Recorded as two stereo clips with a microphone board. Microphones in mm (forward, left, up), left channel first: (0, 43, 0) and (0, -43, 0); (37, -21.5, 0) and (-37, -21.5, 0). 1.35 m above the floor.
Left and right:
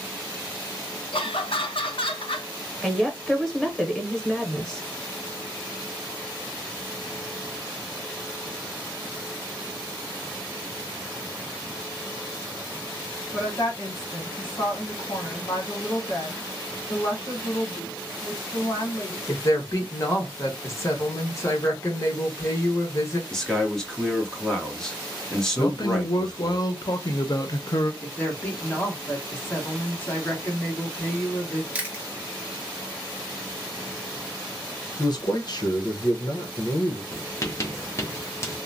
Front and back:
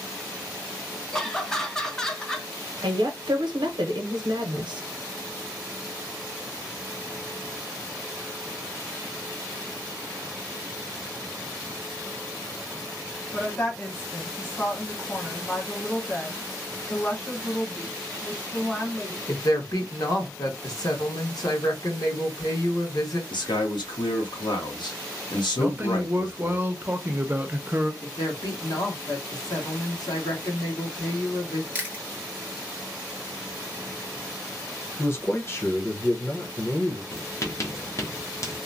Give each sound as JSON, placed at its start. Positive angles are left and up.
{"t": 1.1, "sound": "laughter", "azimuth_deg": 80, "distance_m": 0.8}
{"t": 2.8, "sound": "a woman speaking", "azimuth_deg": 175, "distance_m": 0.7}
{"t": 13.3, "sound": "a woman speaking", "azimuth_deg": 55, "distance_m": 1.3}
{"t": 19.3, "sound": "a woman speaking", "azimuth_deg": 35, "distance_m": 1.2}
{"t": 23.3, "sound": "a man speaking", "azimuth_deg": 5, "distance_m": 1.1}
{"t": 25.6, "sound": "a man speaking", "azimuth_deg": 120, "distance_m": 0.6}
{"t": 28.0, "sound": "a woman speaking", "azimuth_deg": 25, "distance_m": 1.2}
{"t": 31.8, "sound": "chewing", "azimuth_deg": -140, "distance_m": 0.7}
{"t": 35.0, "sound": "a man speaking", "azimuth_deg": 55, "distance_m": 0.8}
{"t": 37.1, "sound": "writing", "azimuth_deg": 40, "distance_m": 0.8}